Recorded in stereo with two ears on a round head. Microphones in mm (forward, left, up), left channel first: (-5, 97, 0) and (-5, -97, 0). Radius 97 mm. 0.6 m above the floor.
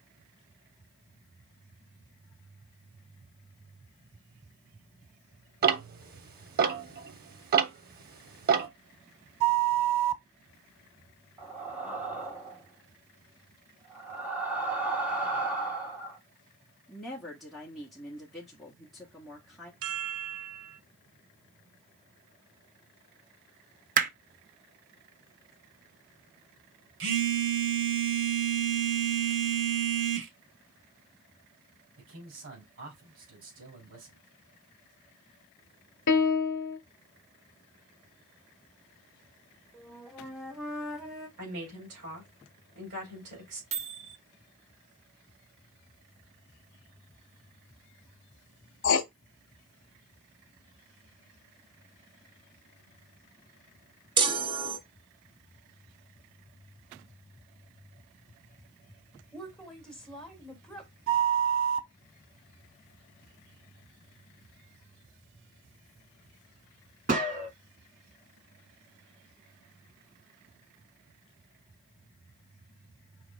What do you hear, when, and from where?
5.6 s ticking: 45° right (ahead or behind), 0.8 m
9.4 s a flute: 45° right (ahead or behind), 0.6 m
11.4 s breathing: 5° right (ahead or behind), 1.4 m
16.9 s a woman speaking: centre (ahead or behind), 1.2 m
19.8 s a chime: 70° right (ahead or behind), 0.6 m
24.0 s hammering: 40° right (ahead or behind), 0.7 m
27.0 s a phone buzzing: 60° right (ahead or behind), 1.3 m
32.0 s a man speaking: 65° right (ahead or behind), 3 m
36.1 s a piano: 60° left (ahead or behind), 1.0 m
39.7 s a flute: centre (ahead or behind), 1.2 m
41.4 s a woman speaking: 70° right (ahead or behind), 3.5 m
43.7 s a microwave: 30° right (ahead or behind), 0.6 m
48.8 s writing: 60° left (ahead or behind), 0.7 m
54.2 s a chime: 20° right (ahead or behind), 0.9 m
59.3 s a woman speaking: 5° left (ahead or behind), 2 m
61.1 s a flute: 65° right (ahead or behind), 0.9 m
67.1 s a gunshot: 40° right (ahead or behind), 1.4 m